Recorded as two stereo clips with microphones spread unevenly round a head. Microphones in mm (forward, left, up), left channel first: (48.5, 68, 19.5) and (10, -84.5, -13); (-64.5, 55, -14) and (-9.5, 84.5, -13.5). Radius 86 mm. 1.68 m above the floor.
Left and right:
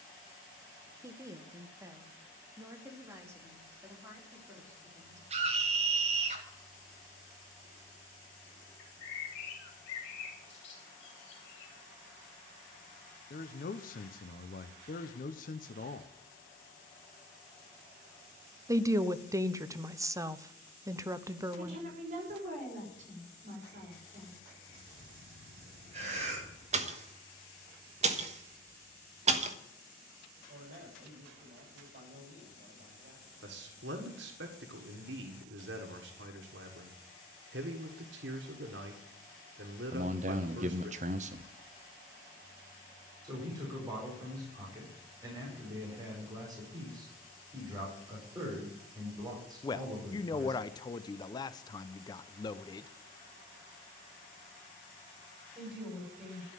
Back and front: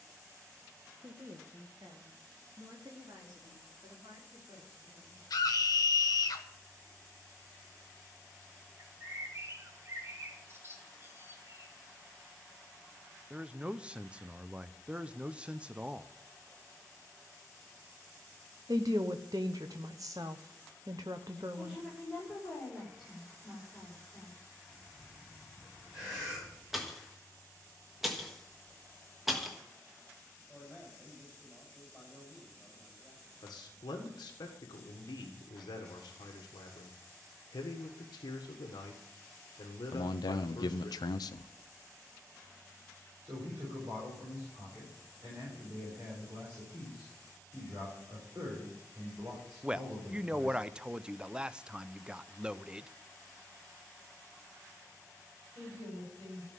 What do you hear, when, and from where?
1.0 s a woman speaking: 30° right, 1.2 m
5.3 s a scream: 165° right, 1.7 m
8.8 s a bird: 75° left, 4.5 m
13.3 s a man speaking: 100° left, 0.7 m
18.7 s a woman speaking: 30° right, 0.8 m
21.6 s a woman speaking: 60° right, 6 m
24.7 s breathing: 55° right, 5 m
26.7 s a pop: 55° right, 1.2 m
30.5 s a man speaking: 65° right, 7 m
33.4 s a man speaking: 130° right, 1.5 m
39.9 s a man speaking: 155° right, 0.8 m
43.2 s a man speaking: 35° right, 4.5 m
49.6 s a man speaking: 90° left, 0.5 m
55.5 s a woman speaking: 15° right, 5.5 m